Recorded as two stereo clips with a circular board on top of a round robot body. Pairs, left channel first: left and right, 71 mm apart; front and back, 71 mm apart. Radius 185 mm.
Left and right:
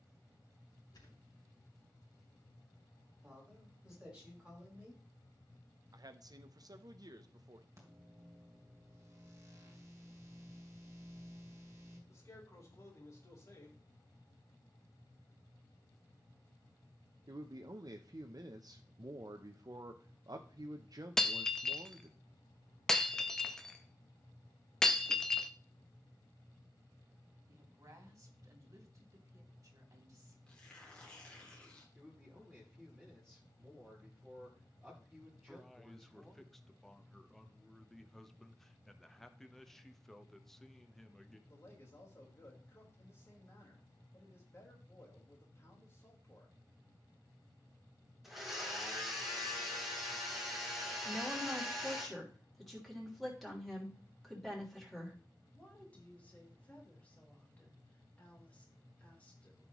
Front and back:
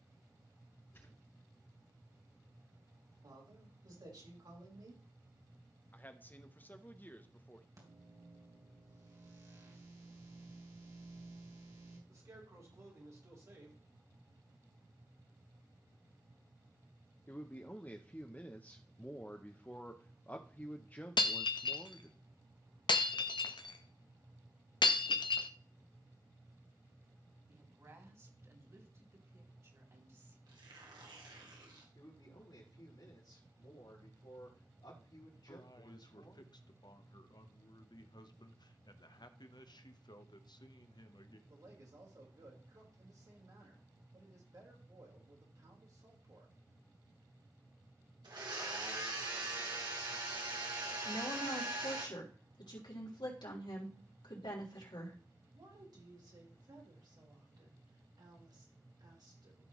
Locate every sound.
0.9 s a thud: 65° left, 4 m
3.2 s a man speaking: 170° right, 5.5 m
5.9 s a man speaking: 65° right, 1.0 m
7.8 s a microwave: 140° right, 3 m
12.1 s a man speaking: 135° left, 3.5 m
17.3 s a man speaking: 65° right, 0.7 m
21.2 s breaking glass: 5° left, 0.6 m
27.5 s a woman speaking: 135° right, 2.5 m
30.5 s tearing paper: 165° left, 2.5 m
31.9 s a man speaking: straight ahead, 3 m
35.5 s a man speaking: 5° left, 1.1 m
41.5 s a man speaking: 145° left, 4 m
48.2 s a blender: straight behind, 3 m
51.0 s a woman speaking: straight ahead, 3.5 m
55.5 s a woman speaking: 160° left, 3.5 m